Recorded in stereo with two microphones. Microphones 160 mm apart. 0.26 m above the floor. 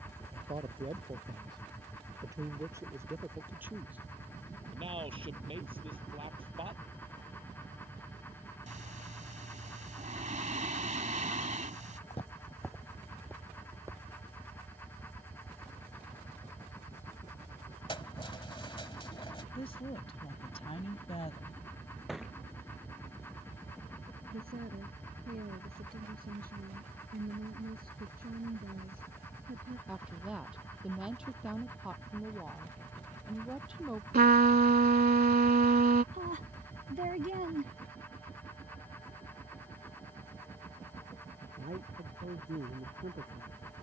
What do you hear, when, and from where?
0.3 s a man speaking: 40° right (ahead or behind); by 4.0 s 10° right (ahead or behind)
4.7 s a man speaking: 35° right (ahead or behind)
8.7 s breathing: 50° right (ahead or behind)
12.1 s footsteps: 50° left (ahead or behind); by 14.0 s 20° right (ahead or behind)
17.9 s keys jangling: 35° left (ahead or behind)
19.6 s a woman speaking: 40° left (ahead or behind)
22.1 s a thud: centre (ahead or behind)
24.3 s a woman speaking: 70° right (ahead or behind)
29.9 s a woman speaking: 5° right (ahead or behind)
34.1 s a trumpet: 70° right (ahead or behind)
36.1 s a woman speaking: 60° right (ahead or behind)
41.6 s a man speaking: 60° right (ahead or behind)